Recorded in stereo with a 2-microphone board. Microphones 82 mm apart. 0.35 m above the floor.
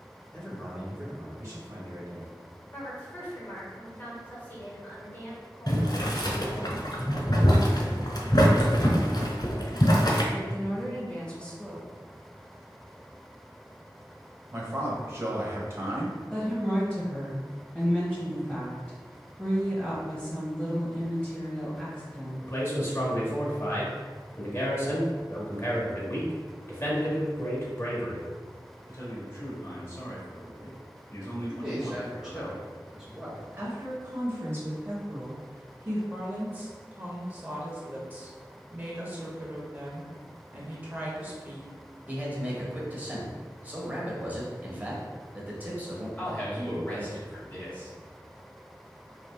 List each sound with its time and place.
0.3 s a man speaking: 15° left (ahead or behind), 1.1 m; by 2.4 s 60° right (ahead or behind), 2.0 m
2.7 s a woman speaking: 25° left (ahead or behind), 1.4 m
5.7 s boiling: 60° left (ahead or behind), 0.8 m
10.3 s a woman speaking: 15° left (ahead or behind), 0.8 m
14.5 s a man speaking: 35° right (ahead or behind), 1.2 m
16.3 s a woman speaking: 5° left (ahead or behind), 1.4 m
22.4 s a man speaking: 30° left (ahead or behind), 0.9 m
28.9 s a man speaking: 35° left (ahead or behind), 1.1 m
31.5 s a man speaking: 5° right (ahead or behind), 0.9 m
33.5 s a woman speaking: 30° right (ahead or behind), 1.3 m
36.1 s a woman speaking: 20° right (ahead or behind), 1.0 m
42.1 s a man speaking: 20° right (ahead or behind), 1.2 m
46.2 s a man speaking: 20° left (ahead or behind), 1.7 m